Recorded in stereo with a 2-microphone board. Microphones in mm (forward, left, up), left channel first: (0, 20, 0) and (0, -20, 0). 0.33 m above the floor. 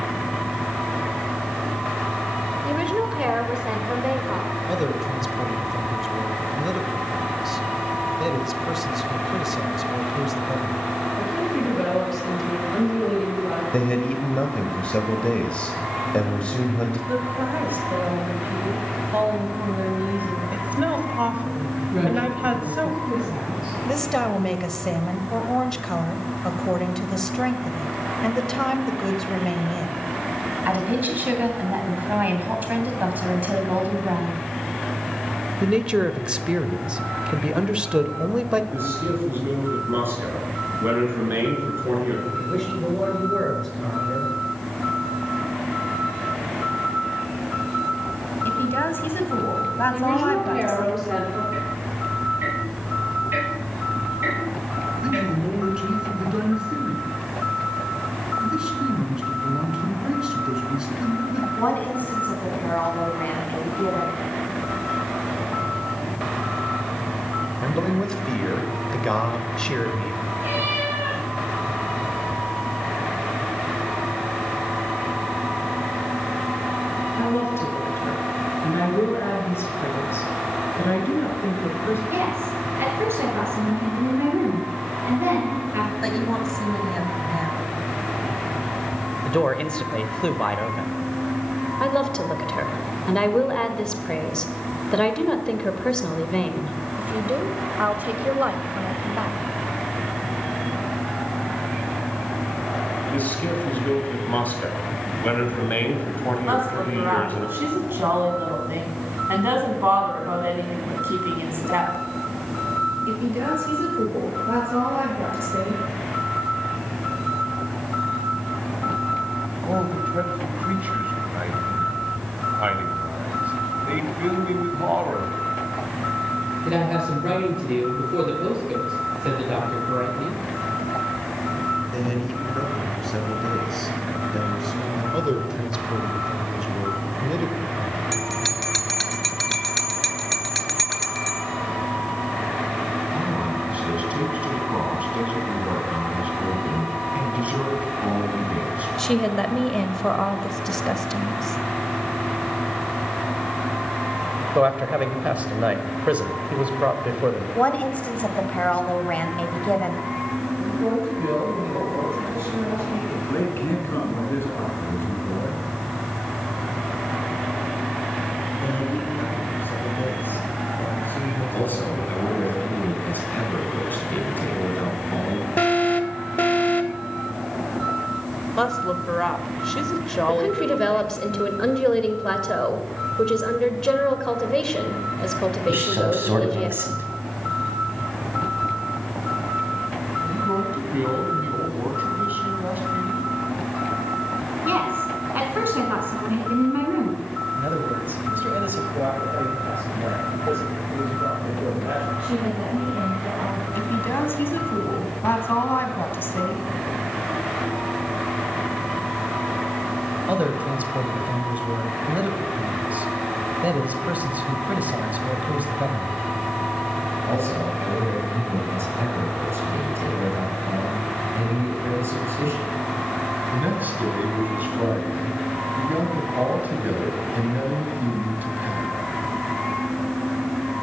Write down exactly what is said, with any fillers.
The original pair were sent from Bangkok. Other transported offenders were political criminals, that is, persons who criticize or oppose the government. The country develops into an undulating plateau. They had eaten nothing for several days, and were soon hunted. The cries for all the people, falling from their knees. It smells awful, right. And I've had so few sounds. This dye will make a salmon or orange color according to the strength of it and the time the goods remain in. Add a pinch of sugar and let them fry in hot rendered butter until a golden brown. The nature of experience can be understood only by... The skiff was moved to Moscow, where it remained for four years. I wish to the Lord of the words, Commander. If he does, he's a fool. That's the all I've got to say. These were the teeth of the dinosaur. This thing must have belonged to the race of those beasts. One instance of the pair, although rare, can be given. Trembling with fear, the god cheered me. I love to literature, and I will add these titles, but I do not think that first... Yes, at first I thought someone had been in my room, and then... But you won't see me again now. The door instantly flew wide open. I love to look at her, and I will add this praise, that I do not think her personally vain. If you do, I'll take your life when I come back. The skiff was built at Moscow, where it remained for twenty or thirty years. She's a jolly little thing, and doesn't bother about anything but keeping in step. If he does, he's a fool. That's all I've got to say. All the dreadful creatures I hiding eyes, they fill me with horror. Did I have some writing to do before the post goes? Said the doctor politely. They had eaten nothing for several days. There were soon other transported offenders were political criminals. Says takes to the cross, does it with our eyes open, and deserved all we get. She had let me in for all this disgustingness. Though after having passed a night in prison, he was brought before them. One instance of the peril, though rant, may be given. They can't come with this opportunity, boy. Also, I wonder if anyone has ever approached me the table without falling. Let's look her up. She's a jolly... The country develops into an undulating plateau, which is under general cultivation, as cultivation goes in Libya. You going to build in the old orchard this year, Rasputin? Yes. At first I thought someone had been in my room. In other words, Mister Innocent cooperated with Castle Mary because of the police brought before the magic. She had let me in for all. If he does, he's a fool. That's all I've got to say. Other transported offenders were political criminals, that is, persons who criticize or oppose the government. Also, I wonder if anyone has ever approached me to without calling any real superstition. The next day was Friday. We gathered all together and never even to pack.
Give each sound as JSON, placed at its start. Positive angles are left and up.
{"t": 2.6, "sound": "a woman speaking", "side_deg": -25, "distance_m": 1.1}
{"t": 4.7, "sound": "a man speaking", "side_deg": -5, "distance_m": 1.3}
{"t": 11.2, "sound": "a woman speaking", "side_deg": 5, "distance_m": 7.0}
{"t": 13.7, "sound": "a man speaking", "side_deg": 30, "distance_m": 1.2}
{"t": 17.1, "sound": "a woman speaking", "side_deg": -55, "distance_m": 2.5}
{"t": 20.5, "sound": "a woman speaking", "side_deg": -40, "distance_m": 1.7}
{"t": 21.9, "sound": "a woman speaking", "side_deg": -15, "distance_m": 4.0}
{"t": 23.9, "sound": "a woman speaking", "side_deg": 10, "distance_m": 1.4}
{"t": 30.6, "sound": "a woman speaking", "side_deg": -45, "distance_m": 2.5}
{"t": 35.6, "sound": "a man speaking", "side_deg": -25, "distance_m": 0.9}
{"t": 38.7, "sound": "a man speaking", "side_deg": -60, "distance_m": 5.0}
{"t": 42.3, "sound": "a man speaking", "side_deg": 10, "distance_m": 5.5}
{"t": 48.5, "sound": "a woman speaking", "side_deg": 60, "distance_m": 1.8}
{"t": 49.9, "sound": "a woman speaking", "side_deg": -5, "distance_m": 6.5}
{"t": 51.5, "sound": "ticking", "side_deg": -60, "distance_m": 7.0}
{"t": 55.0, "sound": "a man speaking", "side_deg": -20, "distance_m": 3.5}
{"t": 61.6, "sound": "a woman speaking", "side_deg": 45, "distance_m": 3.5}
{"t": 67.6, "sound": "a man speaking", "side_deg": 20, "distance_m": 1.5}
{"t": 70.4, "sound": "a cat meowing", "side_deg": -55, "distance_m": 6.0}
{"t": 77.2, "sound": "a woman speaking", "side_deg": 75, "distance_m": 4.5}
{"t": 82.1, "sound": "a woman speaking", "side_deg": -75, "distance_m": 5.0}
{"t": 86.0, "sound": "a woman speaking", "side_deg": 15, "distance_m": 2.5}
{"t": 89.2, "sound": "a man speaking", "side_deg": 25, "distance_m": 0.9}
{"t": 91.8, "sound": "a woman speaking", "side_deg": 20, "distance_m": 1.4}
{"t": 97.0, "sound": "a woman speaking", "side_deg": -45, "distance_m": 1.1}
{"t": 103.1, "sound": "a man speaking", "side_deg": 40, "distance_m": 2.5}
{"t": 106.5, "sound": "a woman speaking", "side_deg": -65, "distance_m": 3.5}
{"t": 113.1, "sound": "a woman speaking", "side_deg": -65, "distance_m": 7.0}
{"t": 119.7, "sound": "a man speaking", "side_deg": -40, "distance_m": 1.6}
{"t": 126.7, "sound": "a man speaking", "side_deg": -25, "distance_m": 6.0}
{"t": 131.9, "sound": "a man speaking", "side_deg": 10, "distance_m": 3.5}
{"t": 135.1, "sound": "a man speaking", "side_deg": -20, "distance_m": 1.4}
{"t": 138.1, "sound": "a bell", "side_deg": 0, "distance_m": 0.7}
{"t": 143.1, "sound": "a man speaking", "side_deg": -35, "distance_m": 3.0}
{"t": 149.0, "sound": "a woman speaking", "side_deg": 15, "distance_m": 1.1}
{"t": 154.6, "sound": "a man speaking", "side_deg": -35, "distance_m": 1.3}
{"t": 157.6, "sound": "a woman speaking", "side_deg": 35, "distance_m": 1.5}
{"t": 160.6, "sound": "a man speaking", "side_deg": -80, "distance_m": 7.0}
{"t": 163.1, "sound": "a man speaking", "side_deg": 70, "distance_m": 3.5}
{"t": 168.6, "sound": "a man speaking", "side_deg": 50, "distance_m": 3.5}
{"t": 171.5, "sound": "a man speaking", "side_deg": 50, "distance_m": 3.5}
{"t": 175.6, "sound": "an alarm", "side_deg": 45, "distance_m": 0.9}
{"t": 178.6, "sound": "a woman speaking", "side_deg": 10, "distance_m": 0.9}
{"t": 180.3, "sound": "a woman speaking", "side_deg": 15, "distance_m": 1.2}
{"t": 185.7, "sound": "a man speaking", "side_deg": -65, "distance_m": 2.5}
{"t": 190.2, "sound": "a man speaking", "side_deg": -45, "distance_m": 3.0}
{"t": 194.7, "sound": "a woman speaking", "side_deg": -60, "distance_m": 3.0}
{"t": 197.6, "sound": "a man speaking", "side_deg": -50, "distance_m": 1.6}
{"t": 198.9, "sound": "a man speaking", "side_deg": -70, "distance_m": 7.5}
{"t": 202.2, "sound": "a woman speaking", "side_deg": -35, "distance_m": 4.5}
{"t": 203.8, "sound": "a woman speaking", "side_deg": 65, "distance_m": 2.0}
{"t": 210.3, "sound": "a man speaking", "side_deg": -40, "distance_m": 1.5}
{"t": 217.3, "sound": "a man speaking", "side_deg": -80, "distance_m": 6.0}
{"t": 223.5, "sound": "a man speaking", "side_deg": -50, "distance_m": 2.5}